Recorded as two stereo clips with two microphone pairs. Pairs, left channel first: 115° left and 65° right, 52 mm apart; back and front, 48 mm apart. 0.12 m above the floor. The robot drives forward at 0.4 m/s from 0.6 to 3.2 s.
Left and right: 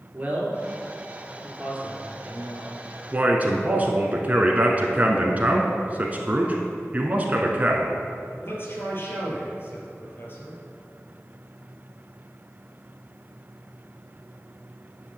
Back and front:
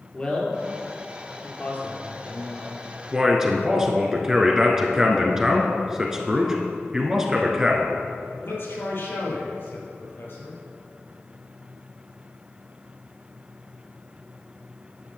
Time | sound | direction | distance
0.1 | a man speaking | 115° right | 2.0 m
3.1 | a man speaking | 65° right | 1.2 m
8.4 | a man speaking | 155° left | 3 m